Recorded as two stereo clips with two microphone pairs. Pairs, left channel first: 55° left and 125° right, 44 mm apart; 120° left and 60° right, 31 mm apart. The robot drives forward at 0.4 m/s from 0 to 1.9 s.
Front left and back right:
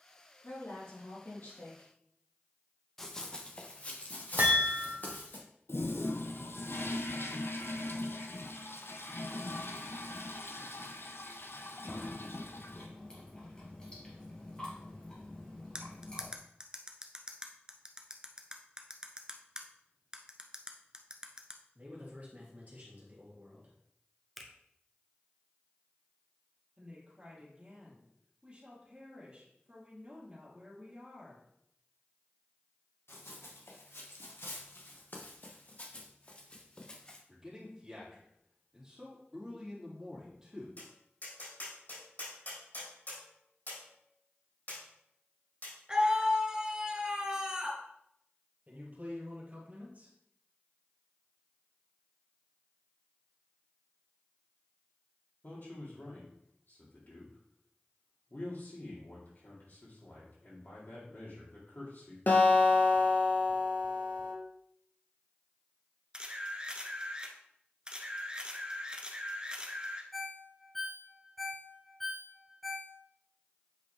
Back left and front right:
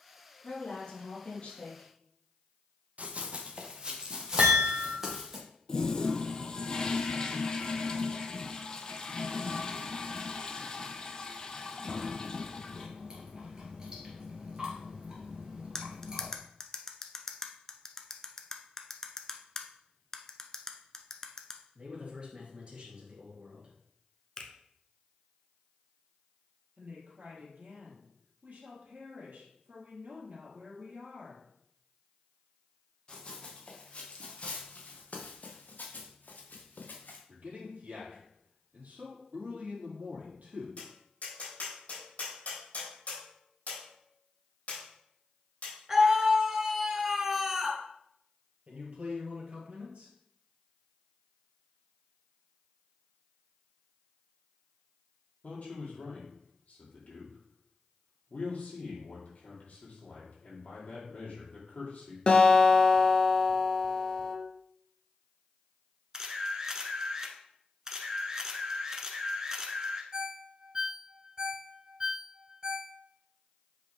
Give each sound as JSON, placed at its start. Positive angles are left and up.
{"t": 0.4, "sound": "a woman speaking", "azimuth_deg": 70, "distance_m": 3.0}
{"t": 3.0, "sound": "running footsteps", "azimuth_deg": -25, "distance_m": 1.2}
{"t": 4.4, "sound": "a chime", "azimuth_deg": -85, "distance_m": 1.4}
{"t": 5.7, "sound": "a toilet flushing", "azimuth_deg": 60, "distance_m": 0.6}
{"t": 11.9, "sound": "chewing", "azimuth_deg": 0, "distance_m": 2.5}
{"t": 15.8, "sound": "cutlery clinking", "azimuth_deg": -175, "distance_m": 0.7}
{"t": 21.8, "sound": "a man speaking", "azimuth_deg": -90, "distance_m": 2.5}
{"t": 24.4, "sound": "a finger snap", "azimuth_deg": 145, "distance_m": 0.9}
{"t": 26.8, "sound": "a woman speaking", "azimuth_deg": -55, "distance_m": 3.0}
{"t": 33.1, "sound": "running footsteps", "azimuth_deg": 60, "distance_m": 1.9}
{"t": 37.3, "sound": "a man speaking", "azimuth_deg": -45, "distance_m": 3.5}
{"t": 40.8, "sound": "tapping", "azimuth_deg": 95, "distance_m": 4.0}
{"t": 45.9, "sound": "a scream", "azimuth_deg": -105, "distance_m": 1.1}
{"t": 48.7, "sound": "a man speaking", "azimuth_deg": -85, "distance_m": 2.5}
{"t": 55.4, "sound": "a man speaking", "azimuth_deg": 90, "distance_m": 3.0}
{"t": 62.3, "sound": "a guitar", "azimuth_deg": 75, "distance_m": 1.2}
{"t": 66.1, "sound": "a camera shutter", "azimuth_deg": -90, "distance_m": 0.8}
{"t": 70.1, "sound": "a ringtone", "azimuth_deg": -30, "distance_m": 0.6}